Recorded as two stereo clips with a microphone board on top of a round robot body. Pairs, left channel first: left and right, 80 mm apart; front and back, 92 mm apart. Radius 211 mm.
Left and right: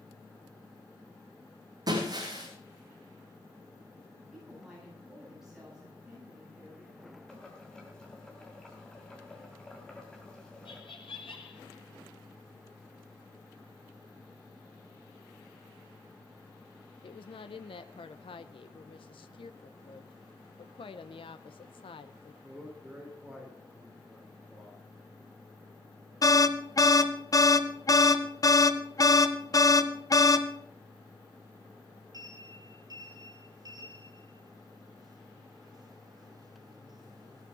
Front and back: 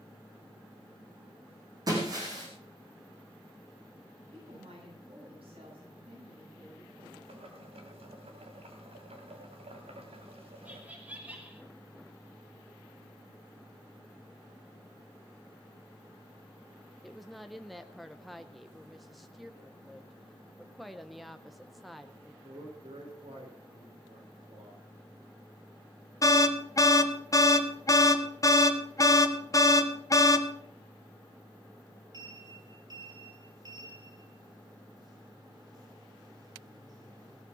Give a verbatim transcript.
It was not in that part of Highgate where Missus Steerforth lived, but quite on the opposite side. It looked very quiet.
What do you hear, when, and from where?
1.9 s breaking glass: 130° right, 4.5 m
4.3 s a woman speaking: 175° right, 8.5 m
7.3 s boiling: 175° left, 2.5 m
10.7 s laughter: 105° left, 5.5 m
17.0 s a woman speaking: 90° left, 0.7 m
22.4 s a man speaking: 170° right, 4.5 m
26.2 s an alarm: 50° left, 1.9 m
32.1 s a sliding door: 135° right, 3.5 m